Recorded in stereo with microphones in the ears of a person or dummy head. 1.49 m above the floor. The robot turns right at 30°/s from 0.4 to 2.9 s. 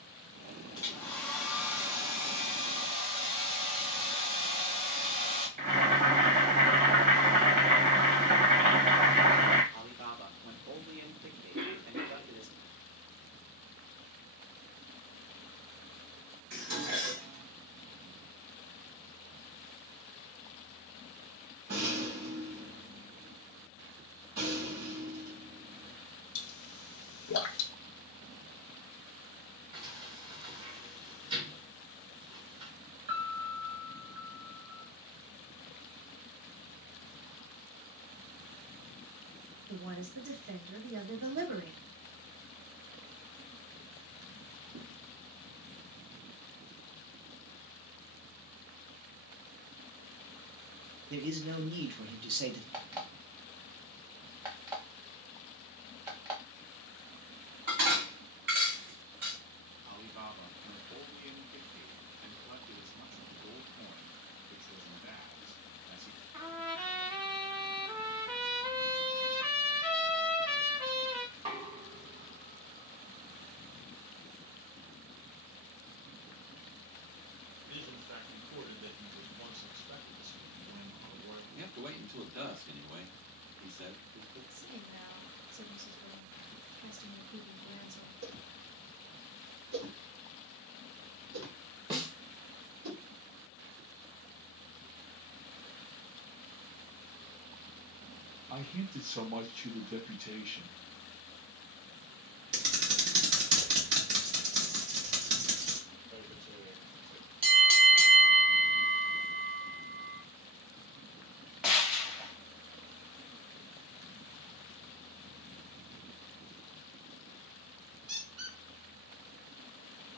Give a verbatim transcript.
One is the defender, the other the liberator. There is no need for him to say that. Alibaba went boldly into the cave and collected as much of the gold coin, which was in bags, as he It is in fact reported that he was once expected to speak when a royal... You have to wait until dusk anyway, he said. Say now, said Missus Brown, casting an approving glance on him. I hinted so much to the deputation. It's a, it's a...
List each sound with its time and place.
0.8 s a hair dryer: 160° left, 0.8 m; by 5.5 s 140° right, 0.8 m
5.6 s boiling: 40° right (ahead or behind), 1.2 m
9.7 s a man speaking: 65° right (ahead or behind), 2.5 m
11.5 s a cough: 60° right (ahead or behind), 1.1 m
16.5 s dishes clattering: 75° right (ahead or behind), 2 m
21.7 s a rattle: 55° right (ahead or behind), 2.5 m
26.4 s a pop: 75° left (ahead or behind), 0.8 m
29.7 s a sliding door: 25° right (ahead or behind), 0.9 m
33.1 s a piano: 25° right (ahead or behind), 1.4 m
39.7 s a woman speaking: 60° right (ahead or behind), 1.8 m
44.7 s a thud: 60° right (ahead or behind), 1.4 m
51.1 s a man speaking: 55° right (ahead or behind), 1.0 m
52.7 s an alarm clock: 20° right (ahead or behind), 1.2 m
57.7 s dishes clattering: 60° right (ahead or behind), 2 m
59.9 s a man speaking: 70° right (ahead or behind), 1.9 m
66.3 s a trumpet: 20° right (ahead or behind), 0.9 m
71.4 s knocking: 35° right (ahead or behind), 1.1 m
77.7 s a man speaking: 75° right (ahead or behind), 1.3 m
81.5 s a man speaking: 80° right, 2.5 m
84.5 s a woman speaking: 75° right (ahead or behind), 1.3 m
88.2 s a whoosh: 80° right, 1.7 m
91.9 s a snare drum: 30° right (ahead or behind), 1.1 m
98.5 s a man speaking: 35° right (ahead or behind), 1.2 m
102.5 s typing on a keyboard: 65° right (ahead or behind), 1.3 m
106.1 s tearing paper: 55° right (ahead or behind), 2.5 m
107.4 s a bell: 30° right (ahead or behind), 0.7 m
111.6 s a gunshot: centre (ahead or behind), 0.9 m
118.1 s a squeak: 60° right (ahead or behind), 1.9 m